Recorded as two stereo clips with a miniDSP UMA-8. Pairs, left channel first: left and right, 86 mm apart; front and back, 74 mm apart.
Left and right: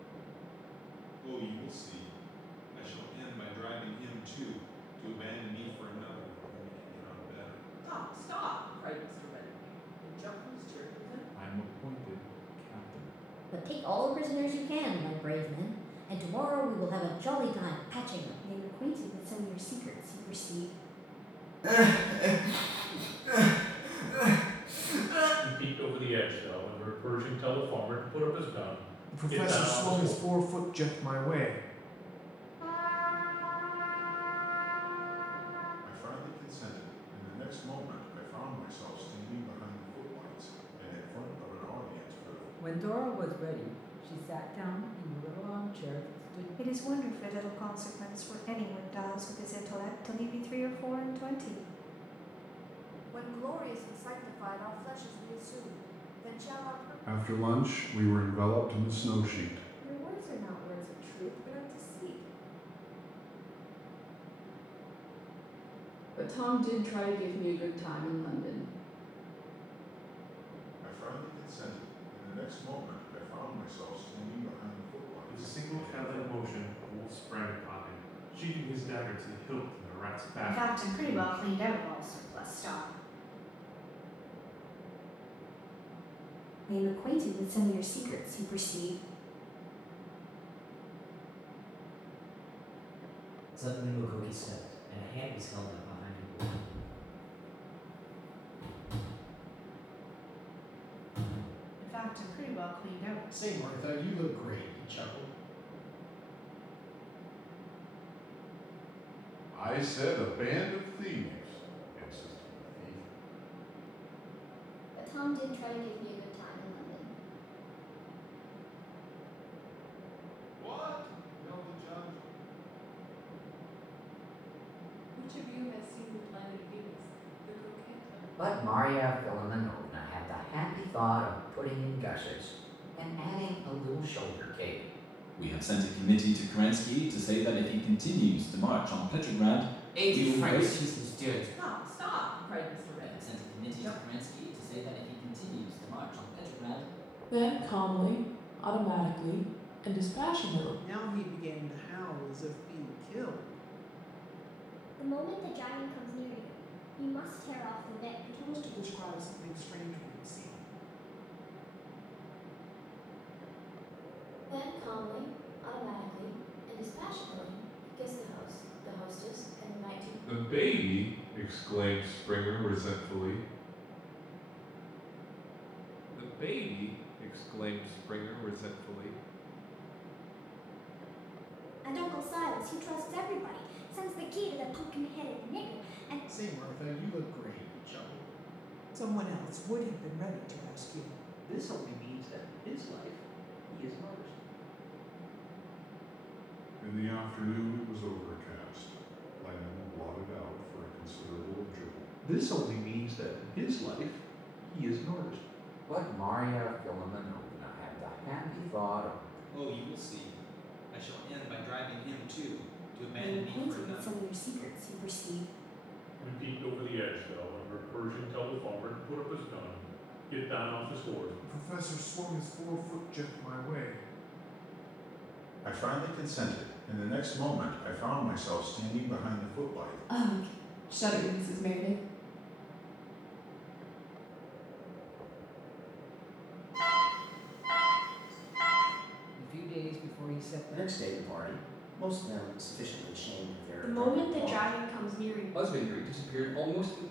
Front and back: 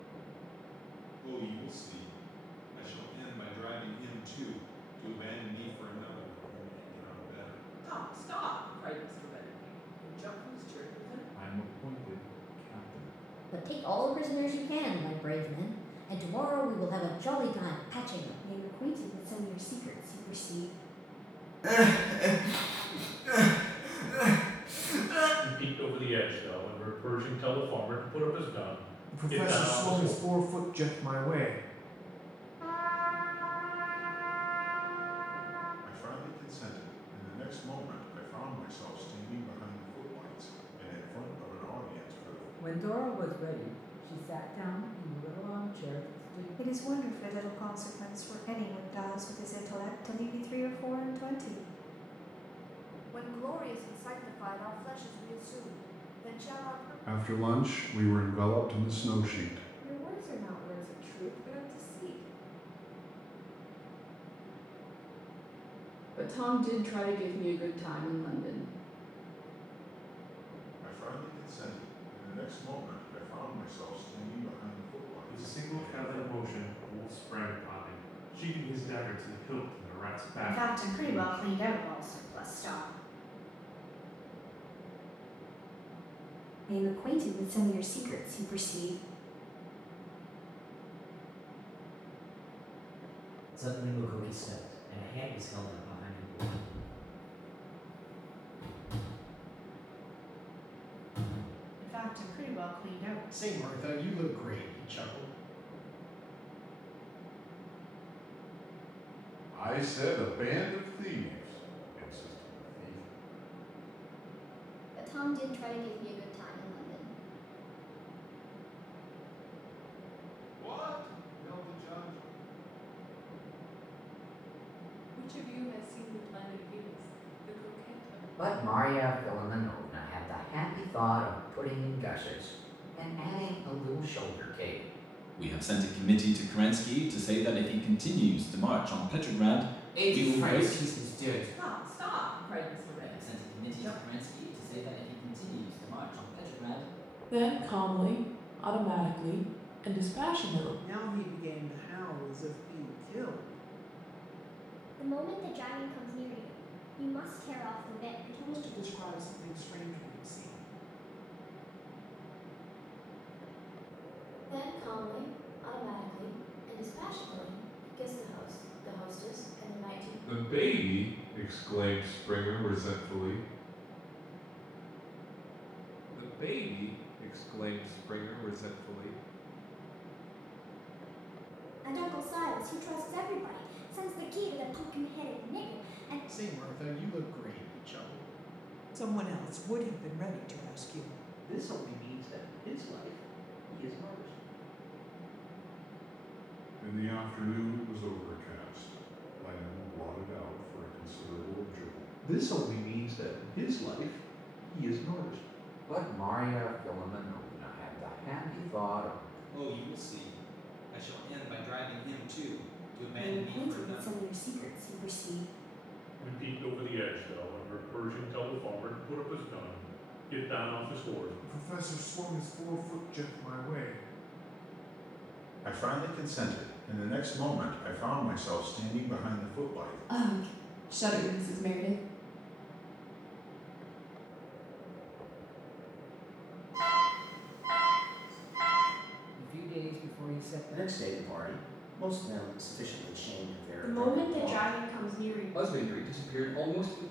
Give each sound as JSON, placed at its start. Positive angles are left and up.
{"t": 1.2, "sound": "a man speaking", "azimuth_deg": -20, "distance_m": 1.6}
{"t": 7.8, "sound": "a woman speaking", "azimuth_deg": -90, "distance_m": 2.5}
{"t": 11.3, "sound": "a man speaking", "azimuth_deg": 5, "distance_m": 0.8}
{"t": 13.5, "sound": "a woman speaking", "azimuth_deg": -35, "distance_m": 0.8}
{"t": 18.4, "sound": "a woman speaking", "azimuth_deg": 0, "distance_m": 0.8}
{"t": 21.6, "sound": "crying", "azimuth_deg": -95, "distance_m": 0.9}
{"t": 25.4, "sound": "a man speaking", "azimuth_deg": -65, "distance_m": 1.9}
{"t": 29.1, "sound": "a man speaking", "azimuth_deg": -175, "distance_m": 0.5}
{"t": 32.6, "sound": "a trumpet", "azimuth_deg": 70, "distance_m": 0.8}
{"t": 35.9, "sound": "a man speaking", "azimuth_deg": -80, "distance_m": 1.3}
{"t": 42.6, "sound": "a man speaking", "azimuth_deg": 5, "distance_m": 0.7}
{"t": 46.6, "sound": "a woman speaking", "azimuth_deg": 15, "distance_m": 0.8}
{"t": 53.1, "sound": "a woman speaking", "azimuth_deg": -60, "distance_m": 0.8}
{"t": 57.1, "sound": "a man speaking", "azimuth_deg": -110, "distance_m": 0.6}
{"t": 59.8, "sound": "a woman speaking", "azimuth_deg": -125, "distance_m": 0.9}
{"t": 66.2, "sound": "a woman speaking", "azimuth_deg": 60, "distance_m": 0.8}
{"t": 70.8, "sound": "a man speaking", "azimuth_deg": -80, "distance_m": 1.6}
{"t": 75.3, "sound": "a man speaking", "azimuth_deg": -5, "distance_m": 1.4}
{"t": 80.4, "sound": "a woman speaking", "azimuth_deg": -20, "distance_m": 2.0}
{"t": 86.7, "sound": "a woman speaking", "azimuth_deg": 70, "distance_m": 1.2}
{"t": 93.6, "sound": "a man speaking", "azimuth_deg": -135, "distance_m": 2.0}
{"t": 96.4, "sound": "a cupboard door", "azimuth_deg": -45, "distance_m": 1.4}
{"t": 101.8, "sound": "a woman speaking", "azimuth_deg": 140, "distance_m": 0.8}
{"t": 103.3, "sound": "a man speaking", "azimuth_deg": 75, "distance_m": 1.1}
{"t": 109.5, "sound": "a man speaking", "azimuth_deg": -160, "distance_m": 1.0}
{"t": 115.0, "sound": "a woman speaking", "azimuth_deg": 85, "distance_m": 1.2}
{"t": 120.6, "sound": "a man speaking", "azimuth_deg": -50, "distance_m": 2.0}
{"t": 125.1, "sound": "a woman speaking", "azimuth_deg": -85, "distance_m": 1.7}
{"t": 128.4, "sound": "a man speaking", "azimuth_deg": -55, "distance_m": 1.9}
{"t": 135.4, "sound": "a man speaking", "azimuth_deg": 90, "distance_m": 0.9}
{"t": 139.9, "sound": "a man speaking", "azimuth_deg": -10, "distance_m": 1.9}
{"t": 141.6, "sound": "a woman speaking", "azimuth_deg": -155, "distance_m": 0.7}
{"t": 143.0, "sound": "a man speaking", "azimuth_deg": -130, "distance_m": 2.0}
{"t": 147.3, "sound": "a woman speaking", "azimuth_deg": 120, "distance_m": 0.8}
{"t": 150.8, "sound": "a woman speaking", "azimuth_deg": 170, "distance_m": 0.6}
{"t": 155.0, "sound": "a woman speaking", "azimuth_deg": 110, "distance_m": 0.6}
{"t": 158.2, "sound": "a woman speaking", "azimuth_deg": 15, "distance_m": 1.1}
{"t": 164.5, "sound": "a woman speaking", "azimuth_deg": -55, "distance_m": 2.0}
{"t": 170.3, "sound": "a man speaking", "azimuth_deg": 5, "distance_m": 1.6}
{"t": 176.2, "sound": "a man speaking", "azimuth_deg": 30, "distance_m": 0.5}
{"t": 181.8, "sound": "a woman speaking", "azimuth_deg": -170, "distance_m": 0.9}
{"t": 186.3, "sound": "a man speaking", "azimuth_deg": 75, "distance_m": 0.8}
{"t": 188.9, "sound": "a woman speaking", "azimuth_deg": -95, "distance_m": 0.7}
{"t": 191.4, "sound": "a man speaking", "azimuth_deg": -140, "distance_m": 1.6}
{"t": 196.8, "sound": "a man speaking", "azimuth_deg": -135, "distance_m": 1.6}
{"t": 202.2, "sound": "a man speaking", "azimuth_deg": -15, "distance_m": 0.8}
{"t": 205.9, "sound": "a man speaking", "azimuth_deg": -75, "distance_m": 1.9}
{"t": 209.5, "sound": "a man speaking", "azimuth_deg": -160, "distance_m": 0.9}
{"t": 213.2, "sound": "a woman speaking", "azimuth_deg": -145, "distance_m": 1.8}
{"t": 216.2, "sound": "a man speaking", "azimuth_deg": -60, "distance_m": 2.5}
{"t": 221.4, "sound": "a man speaking", "azimuth_deg": 35, "distance_m": 0.9}
{"t": 225.6, "sound": "a man speaking", "azimuth_deg": -115, "distance_m": 2.5}
{"t": 230.1, "sound": "a woman speaking", "azimuth_deg": 150, "distance_m": 1.2}
{"t": 236.7, "sound": "an alarm", "azimuth_deg": -140, "distance_m": 0.9}
{"t": 239.4, "sound": "a man speaking", "azimuth_deg": 160, "distance_m": 0.7}
{"t": 240.7, "sound": "a man speaking", "azimuth_deg": -145, "distance_m": 1.7}
{"t": 243.8, "sound": "a woman speaking", "azimuth_deg": -10, "distance_m": 1.9}
{"t": 245.5, "sound": "a man speaking", "azimuth_deg": -30, "distance_m": 2.0}